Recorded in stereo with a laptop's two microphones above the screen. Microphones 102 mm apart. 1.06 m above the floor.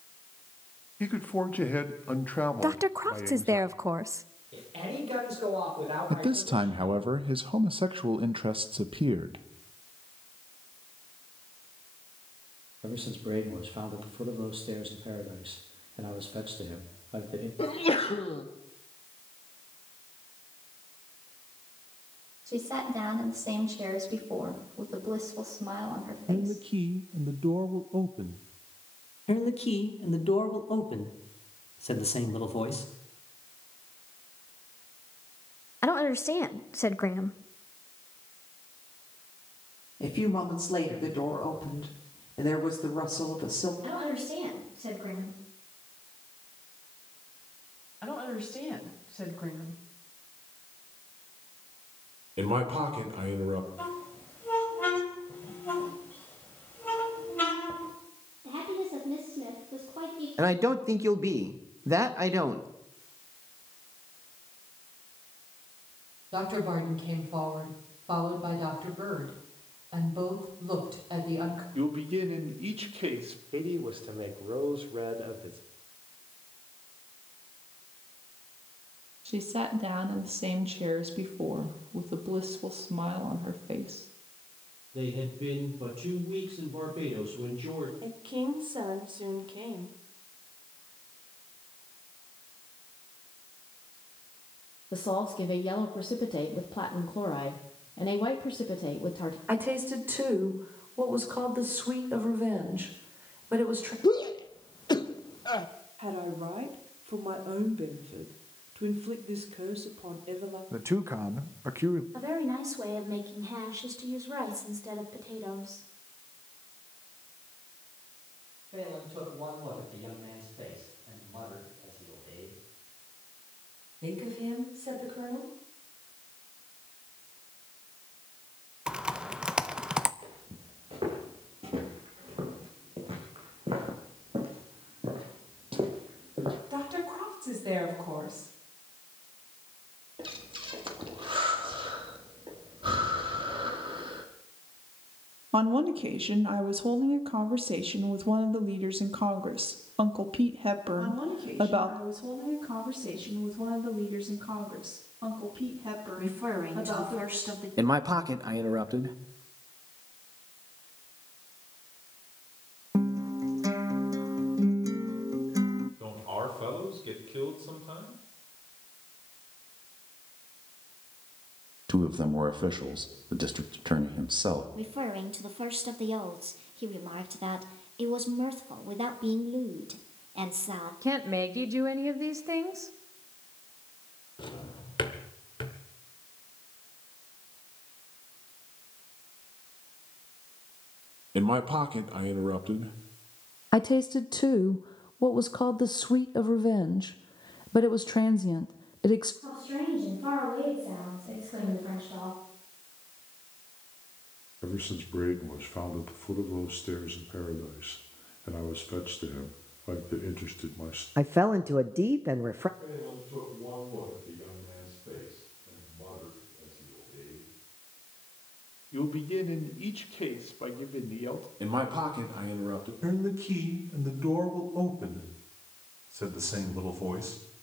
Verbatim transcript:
He could forge ahead untraveled. Doctor Croft is there, of course. If any guns go off without... At this time, however, his homosexual interests appeared. Ever since Braden was found at the foot of those stairs in Paradise, and I was fetched to him, I've been... She sat down in the same chair as before, with a blissful smile on her face. Turn the key, and the door will open. Turn the key, and the door will open, said the same little voice. I don't understand, said Graham. A few moments later, the door opened, and there was the rustle of a silk... I don't understand, said Graham. I don't understand, said Graham. In my pocket, I interrupt. The happiness of Miss Smith was quite equal. And I don't think you'll be. That I don't. Doctor Barton came forward, followed by Doctor Bird, and both looked at the un... You'll begin in each case. Katie was to make Rose Red a visit. She sat down in the same chair as before, with a blissful smile on her face. They had been but two weeks in Barbados when George... A king's son soon came. The salts give a yellow precipitate with platinum chloride, and a white precipitate with tart... I tasted, too, what was called the sweet of revenge, but it was... Tra- Had I right, for my own benefit, to inflict this curse upon Everlasting... The toucan accused... A very nice way of making hash is to use rice instead of potatoes. Phelan took one look at the young man's face and muttered as he obeyed. Think of him, said the colonel. Doctor Crofts is there, of course. On one occasion, I was holding a conversation with one of the leaders in Congress, Uncle Pete Hepburn, On one occasion, about I was holding a conversation with one of the leaders in Congress, Uncle Pete Hepburn, referring to the first of the... In my pocket, I interrupted. Don't our fellows get killed sometime? Two of them were officials, the district attorney himself. Referring to the first of the oaths, he remarked that it was mirthful without being lewd, and sad. Can't Maggie do any of these things? In my pocket, I interrupted. I tasted, too, what was called the sweet of revenge, but it was transient. It ex- How strange and far away it sounds, exclaimed the French doll. Ever since Braden was found at the foot of those stairs in Paradise, and I was fetched to him, like the interested my... St- I fell into a deep and refreshing... Phelan took one look at the young man's face and muttered as he obeyed. You'll begin in each case by giving the oath. In my pocket, I interrupted. Turn the key and the door will open, said the same little voice.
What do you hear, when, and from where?
1.0 s a man speaking: 15° left (ahead or behind), 1.9 m
2.6 s a woman speaking: 30° right (ahead or behind), 0.7 m
4.5 s a man speaking: 80° right, 5.5 m
6.1 s a man speaking: 60° right (ahead or behind), 0.8 m
12.8 s a man speaking: 60° right (ahead or behind), 1.6 m
17.6 s a sneeze: 70° left (ahead or behind), 1.8 m
22.5 s a woman speaking: 35° right (ahead or behind), 6.5 m
26.3 s a man speaking: 60° right (ahead or behind), 0.6 m
29.3 s a man speaking: 85° left, 2 m
35.8 s a woman speaking: 25° left (ahead or behind), 0.7 m
40.0 s a woman speaking: 45° left (ahead or behind), 3 m
43.8 s a woman speaking: 75° right (ahead or behind), 10 m
48.0 s a woman speaking: 10° left (ahead or behind), 6.5 m
52.4 s a man speaking: 85° right, 3 m
53.8 s a squeak: 15° left (ahead or behind), 4 m
58.4 s a woman speaking: 65° right (ahead or behind), 3 m
60.4 s a man speaking: 30° right (ahead or behind), 1.0 m
66.3 s a woman speaking: 55° right (ahead or behind), 5 m
71.7 s a man speaking: 75° right (ahead or behind), 2.5 m
73.5 s a man speaking: 60° right (ahead or behind), 2.5 m
79.2 s a woman speaking: 80° right, 1.8 m
84.9 s a man speaking: 75° right (ahead or behind), 4 m
88.0 s a woman speaking: 55° right (ahead or behind), 3 m
94.9 s a woman speaking: 50° left (ahead or behind), 1.8 m
99.5 s a woman speaking: 20° right (ahead or behind), 4.5 m
104.0 s a shout: 45° left (ahead or behind), 1.0 m
106.0 s a woman speaking: 85° right, 2 m
110.7 s a man speaking: 25° right (ahead or behind), 0.9 m
112.1 s a woman speaking: 35° right (ahead or behind), 4.5 m
118.7 s a man speaking: 65° right (ahead or behind), 9.5 m
124.0 s a woman speaking: 75° right (ahead or behind), 6 m
128.9 s typing on a keyboard: 10° right (ahead or behind), 0.5 m
130.2 s footsteps: 70° right (ahead or behind), 6 m; by 136.6 s 55° right (ahead or behind), 2 m
136.7 s a woman speaking: 45° right (ahead or behind), 6.5 m
140.2 s breathing: 55° right (ahead or behind), 2 m
145.5 s a woman speaking: 65° right (ahead or behind), 1.5 m
151.0 s a woman speaking: 55° right (ahead or behind), 8.5 m
156.2 s a woman speaking: 20° right (ahead or behind), 9 m
157.8 s a man speaking: 40° right (ahead or behind), 1.1 m
162.9 s a guitar: 35° right (ahead or behind), 1.0 m
166.0 s a man speaking: 60° right (ahead or behind), 4 m
171.9 s a man speaking: 50° right (ahead or behind), 1.8 m
174.8 s a woman speaking: 70° right (ahead or behind), 1.6 m
181.0 s a woman speaking: 30° right (ahead or behind), 1.5 m
184.4 s a drawer: 50° left (ahead or behind), 1.3 m
191.3 s a man speaking: 60° right (ahead or behind), 1.1 m
193.7 s a woman speaking: 45° left (ahead or behind), 0.6 m
199.4 s a woman speaking: 45° right (ahead or behind), 9.5 m
204.6 s a man speaking: 20° left (ahead or behind), 2 m
211.2 s a man speaking: 25° right (ahead or behind), 0.6 m
212.8 s a man speaking: 50° right (ahead or behind), 10 m
218.9 s a man speaking: 85° left, 2 m
221.6 s a man speaking: 45° right (ahead or behind), 2.5 m
223.0 s a man speaking: 30° right (ahead or behind), 5.5 m